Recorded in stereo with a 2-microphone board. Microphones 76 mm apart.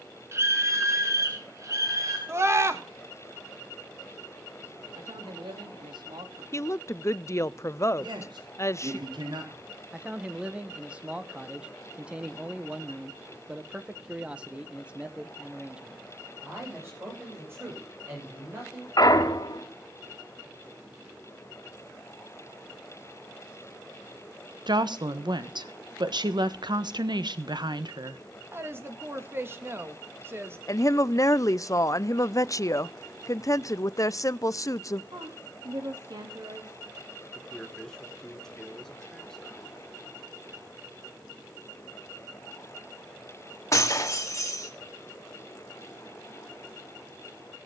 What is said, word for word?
He looked a good deal provoked, yes. as she... I found him living in a small cottage containing only one room, but a perfect curiosity in its method and arrangement. I have spoken the truth, and nothing... Jocelyn went, but she left consternation behind her. How does the poor fish know? Says... And him of Nerli saw, and him of Vecchio, contented with their simple suits of... Oh, little scamperers. The queer fish with huge gills of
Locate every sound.
0.3 s a scream: 40° right (ahead or behind), 2.0 m; by 2.2 s 45° right (ahead or behind), 4.5 m
2.3 s a scream: 35° right (ahead or behind), 1.9 m
5.0 s a man speaking: 80° right, 3.5 m
6.5 s a woman speaking: 40° left (ahead or behind), 0.6 m
8.0 s a man speaking: 80° right, 4.5 m
9.9 s a man speaking: 15° right (ahead or behind), 1.5 m
16.4 s a man speaking: 30° right (ahead or behind), 9 m
19.0 s a clunk: 55° left (ahead or behind), 2.0 m
24.7 s a woman speaking: 70° right (ahead or behind), 1.3 m
28.5 s a woman speaking: 30° right (ahead or behind), 2 m
30.7 s a woman speaking: 45° left (ahead or behind), 0.5 m
35.1 s a woman speaking: 85° right, 3 m
37.3 s a man speaking: 5° left (ahead or behind), 3.5 m
43.7 s breaking glass: 40° left (ahead or behind), 2 m